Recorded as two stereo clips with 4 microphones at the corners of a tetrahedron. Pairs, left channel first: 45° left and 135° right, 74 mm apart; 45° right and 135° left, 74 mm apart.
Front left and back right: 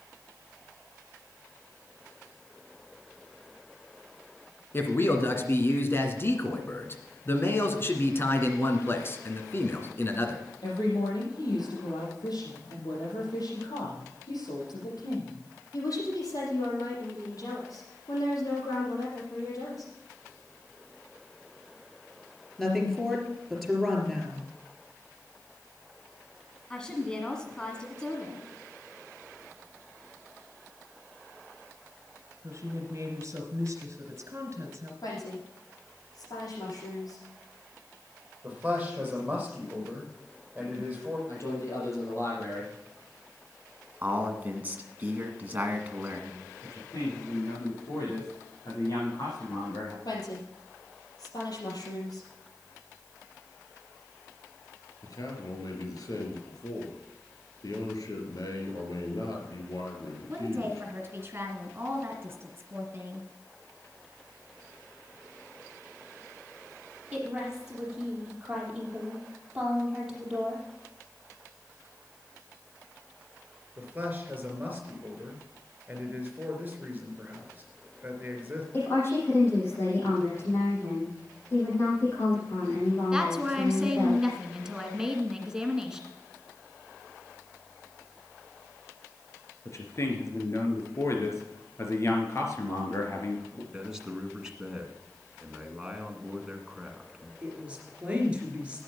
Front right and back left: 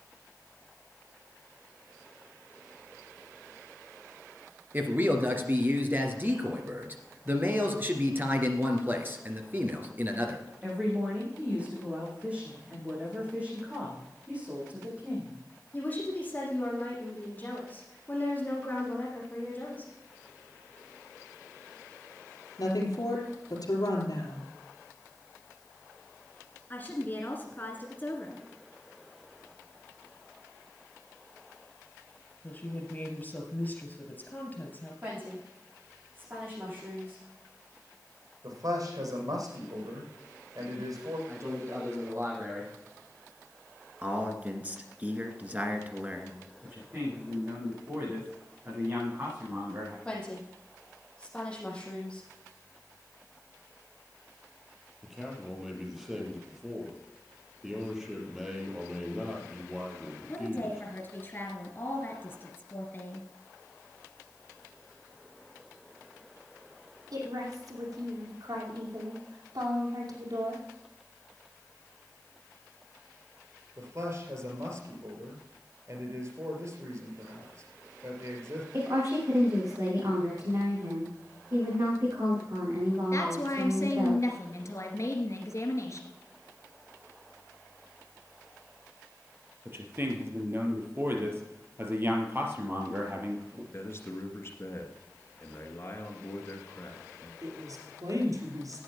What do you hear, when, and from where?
4.7 s a man speaking: 85° left, 2 m
10.6 s a woman speaking: 65° left, 6 m
15.7 s a woman speaking: 20° left, 6 m
22.6 s a woman speaking: 40° right, 3.5 m
26.7 s a woman speaking: 20° right, 1.6 m
32.4 s a woman speaking: 100° right, 2.0 m
35.0 s a woman speaking: 75° left, 7.5 m
38.4 s a man speaking: 155° left, 5 m
41.3 s a man speaking: 90° left, 5 m
44.0 s a man speaking: straight behind, 1.7 m
46.6 s a man speaking: 80° left, 7 m
50.0 s a woman speaking: 30° left, 4 m
55.0 s a man speaking: 50° left, 3.5 m
60.3 s a woman speaking: 90° right, 2.5 m
67.1 s a woman speaking: 145° left, 5.5 m
73.8 s a man speaking: 165° left, 3 m
78.7 s a woman speaking: 100° left, 8.5 m
83.1 s a woman speaking: 55° right, 2.0 m
89.7 s a man speaking: 85° left, 3 m
93.7 s a man speaking: 60° right, 1.9 m
97.4 s a woman speaking: 155° left, 3.5 m